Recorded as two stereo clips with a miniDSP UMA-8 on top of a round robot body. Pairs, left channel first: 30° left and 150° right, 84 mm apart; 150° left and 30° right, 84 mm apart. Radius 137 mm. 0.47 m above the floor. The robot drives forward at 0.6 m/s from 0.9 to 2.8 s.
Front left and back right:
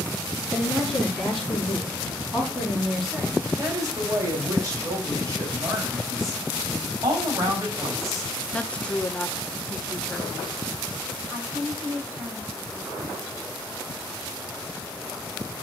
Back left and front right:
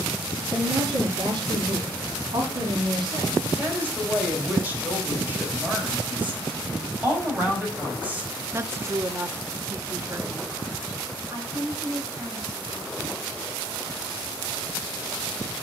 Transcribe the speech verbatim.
and nothing actually offering yourself. That is the way in which children should learn. All around at once. That's true enough. I think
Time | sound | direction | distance
0.5 | a woman speaking | 60° right | 5.5 m
3.6 | a woman speaking | 100° right | 4 m
8.5 | a woman speaking | 35° right | 0.9 m
11.3 | a woman speaking | 85° right | 4 m